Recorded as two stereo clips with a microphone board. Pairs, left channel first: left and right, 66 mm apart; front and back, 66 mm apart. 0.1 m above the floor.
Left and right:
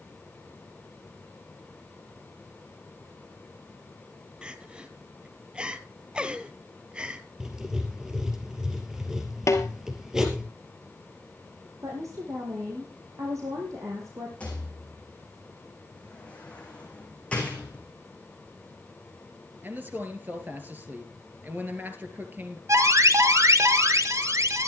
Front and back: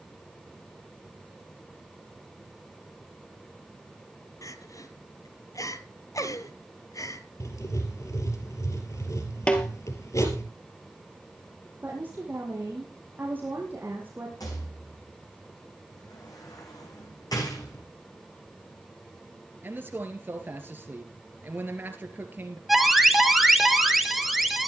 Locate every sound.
4.4 s crying: 15° right, 0.8 m
7.4 s writing: 10° right, 2.5 m
9.5 s a snare drum: 70° left, 1.8 m
11.8 s a woman speaking: 120° right, 3.5 m
14.4 s a rattle: 20° left, 3.5 m
19.6 s a man speaking: 135° right, 2 m
22.7 s an alarm: 95° right, 1.4 m